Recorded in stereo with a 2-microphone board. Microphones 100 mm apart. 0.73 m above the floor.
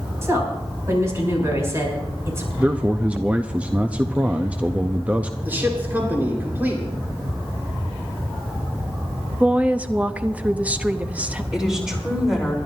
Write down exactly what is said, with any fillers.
So, when Mister Newberry said, it's... Therefore, his wife was not surprised, although the dusk... The ship's company complete. Boy is walking through the street of his town. It is true that our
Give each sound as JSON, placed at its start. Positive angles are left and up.
{"t": 0.2, "sound": "a woman speaking", "side_deg": -30, "distance_m": 5.5}
{"t": 2.6, "sound": "a man speaking", "side_deg": -15, "distance_m": 0.6}
{"t": 5.5, "sound": "a man speaking", "side_deg": -20, "distance_m": 3.5}
{"t": 9.4, "sound": "a woman speaking", "side_deg": -15, "distance_m": 0.6}
{"t": 11.5, "sound": "a woman speaking", "side_deg": -5, "distance_m": 3.0}